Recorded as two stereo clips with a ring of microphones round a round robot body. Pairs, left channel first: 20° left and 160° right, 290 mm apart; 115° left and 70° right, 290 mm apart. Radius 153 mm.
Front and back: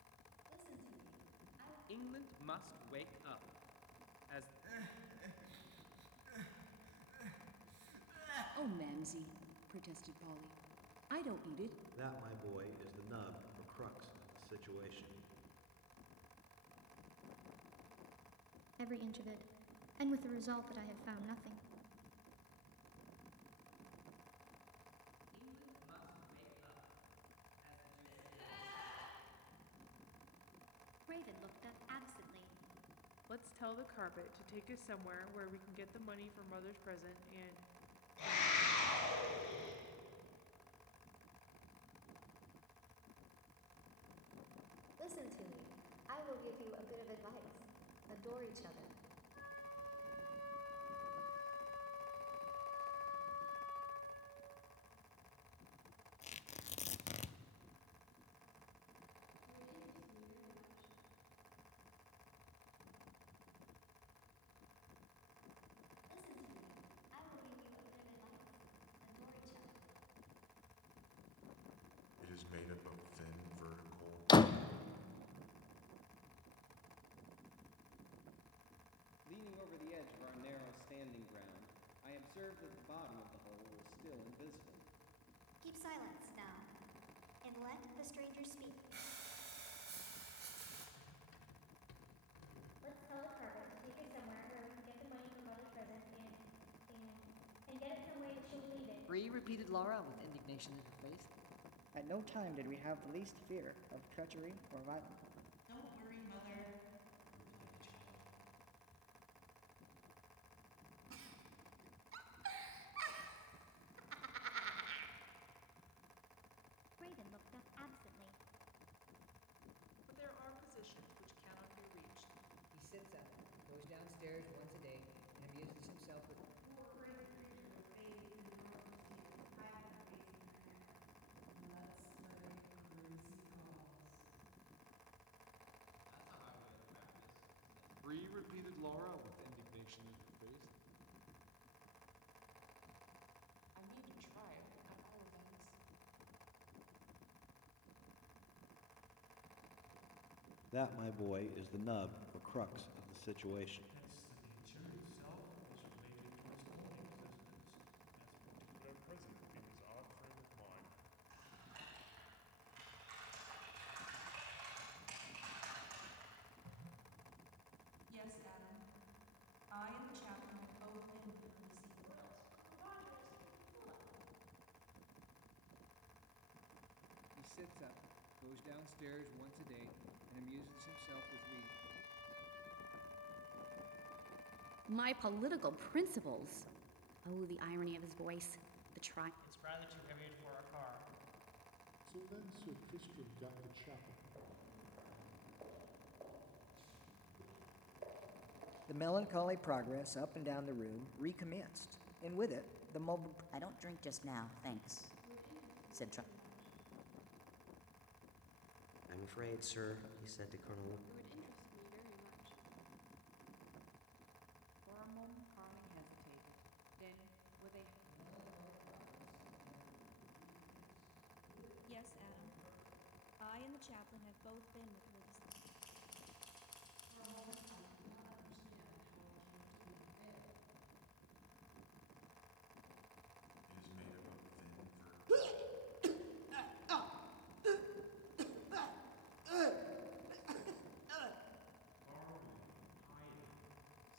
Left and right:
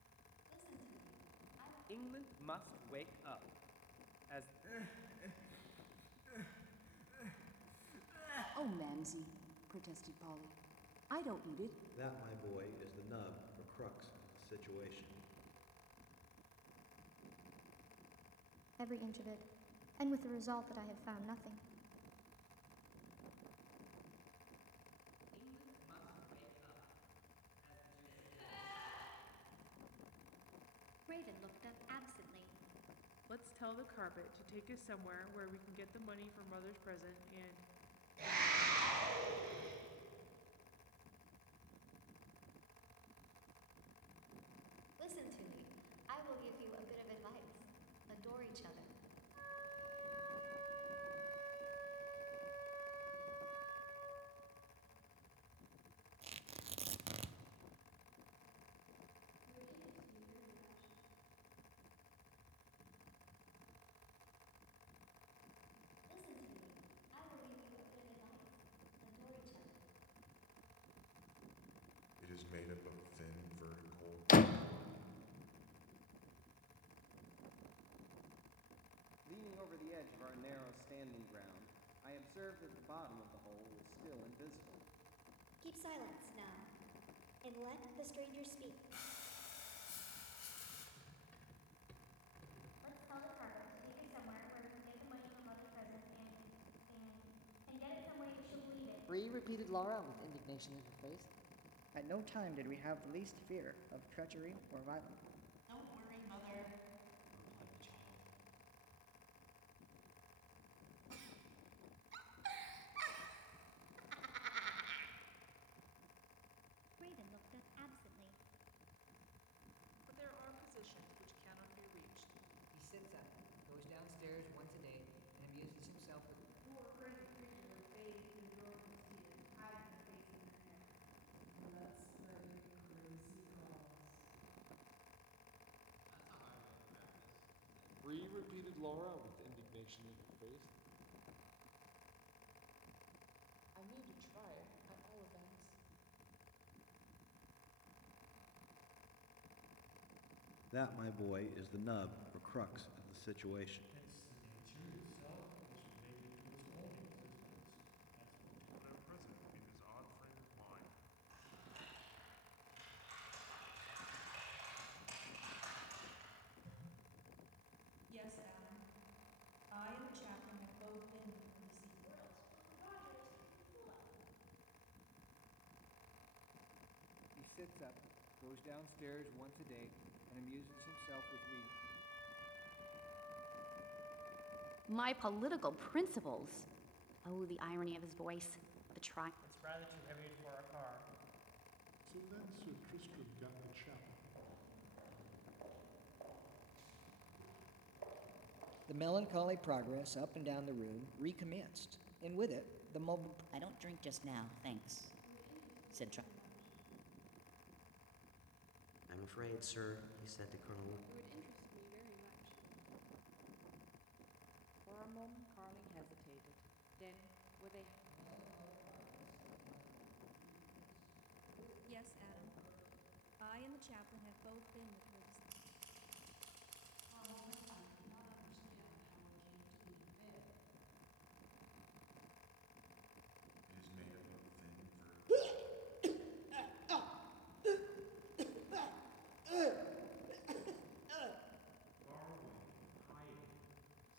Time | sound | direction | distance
0.5 | a woman speaking | 140° left | 5 m
1.9 | a man speaking | 30° left | 1.0 m
4.6 | crying | 165° right | 2.5 m
8.6 | a woman speaking | 140° right | 1.1 m
12.0 | a man speaking | 165° left | 1.9 m
18.8 | a woman speaking | 140° right | 1.0 m
25.3 | a man speaking | 155° left | 8.5 m
28.1 | a gasp | 70° left | 4.5 m
31.1 | a woman speaking | 115° right | 1.5 m
33.3 | a woman speaking | 70° left | 1.0 m
38.2 | a scream | 5° right | 8.5 m
45.0 | a woman speaking | 80° right | 2.5 m
49.3 | a flute | 30° right | 5.5 m
56.2 | tearing paper | 20° right | 0.6 m
59.5 | a woman speaking | 65° left | 5.5 m
66.1 | a woman speaking | 40° left | 5.5 m
72.2 | a man speaking | 60° left | 1.9 m
74.3 | a door slam | 85° left | 0.7 m
79.2 | a man speaking | straight ahead | 1.4 m
85.6 | a woman speaking | 140° right | 2 m
88.9 | breathing | 145° left | 3.5 m
91.0 | cutlery clinking | 30° left | 1.5 m
92.8 | a woman speaking | 85° left | 2.5 m
99.1 | a man speaking | 40° left | 1.1 m
101.9 | a man speaking | 110° right | 0.7 m
105.7 | a man speaking | 35° right | 5 m
111.1 | a giggle | 115° right | 1.8 m
117.0 | a woman speaking | 60° right | 1.0 m
120.1 | a woman speaking | 20° right | 2.0 m
122.7 | a man speaking | 100° right | 2.5 m
126.5 | a woman speaking | 145° right | 7.5 m
131.5 | a woman speaking | 115° right | 4 m
136.1 | a man speaking | 25° right | 6.5 m
138.0 | a man speaking | 135° right | 1.5 m
143.8 | a woman speaking | 145° right | 2.5 m
150.7 | a man speaking | 80° left | 0.8 m
153.9 | a man speaking | 50° left | 4.5 m
158.8 | a man speaking | 85° left | 2.5 m
161.3 | typing on a keyboard | 135° right | 8.5 m
168.1 | a woman speaking | 135° right | 4.5 m
172.0 | a woman speaking | 170° left | 3 m
177.4 | a man speaking | 165° right | 1.0 m
180.7 | a trumpet | 30° left | 3 m
184.9 | a woman speaking | 165° right | 0.6 m
189.4 | a man speaking | 15° left | 3 m
192.1 | a man speaking | 85° right | 1.9 m
194.2 | footsteps | 75° right | 6 m
198.9 | a man speaking | 45° right | 0.6 m
203.5 | a man speaking | 45° right | 0.8 m
205.2 | a woman speaking | 120° left | 4 m
209.1 | a man speaking | 75° left | 1.4 m
211.1 | a woman speaking | 15° right | 1.5 m
214.9 | a woman speaking | 160° right | 1.1 m
218.0 | a man speaking | 45° right | 6.5 m
221.9 | a woman speaking | 25° right | 1.1 m
225.5 | scissors | 55° right | 4 m
227.1 | a woman speaking | 105° right | 5.5 m
233.7 | a man speaking | 15° right | 4 m
235.3 | a shout | 130° right | 1.5 m
242.1 | a man speaking | 20° left | 9 m